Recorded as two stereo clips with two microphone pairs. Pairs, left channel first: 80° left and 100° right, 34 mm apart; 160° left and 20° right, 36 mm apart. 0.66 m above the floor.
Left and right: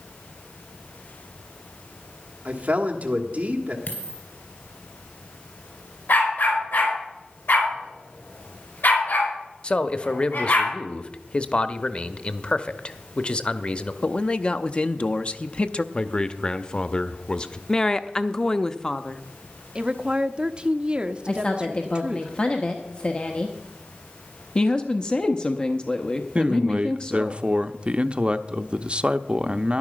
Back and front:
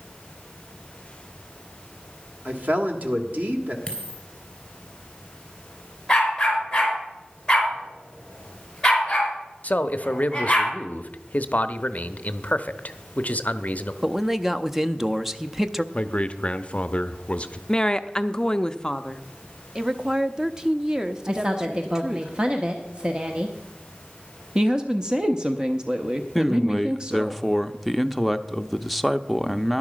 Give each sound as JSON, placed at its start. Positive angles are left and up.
{"t": 2.5, "sound": "a man speaking", "azimuth_deg": -60, "distance_m": 1.6}
{"t": 3.9, "sound": "a dropped coin", "azimuth_deg": 90, "distance_m": 3.0}
{"t": 6.1, "sound": "a dog barking", "azimuth_deg": 80, "distance_m": 5.0}
{"t": 9.6, "sound": "a man speaking", "azimuth_deg": 130, "distance_m": 0.7}
{"t": 14.0, "sound": "a man speaking", "azimuth_deg": 55, "distance_m": 0.6}
{"t": 15.9, "sound": "a man speaking", "azimuth_deg": 130, "distance_m": 0.7}
{"t": 17.7, "sound": "a woman speaking", "azimuth_deg": 125, "distance_m": 0.6}
{"t": 19.8, "sound": "a woman speaking", "azimuth_deg": -80, "distance_m": 0.6}
{"t": 21.3, "sound": "a woman speaking", "azimuth_deg": 30, "distance_m": 1.0}
{"t": 24.6, "sound": "a woman speaking", "azimuth_deg": 30, "distance_m": 0.7}
{"t": 26.4, "sound": "a man speaking", "azimuth_deg": -110, "distance_m": 0.6}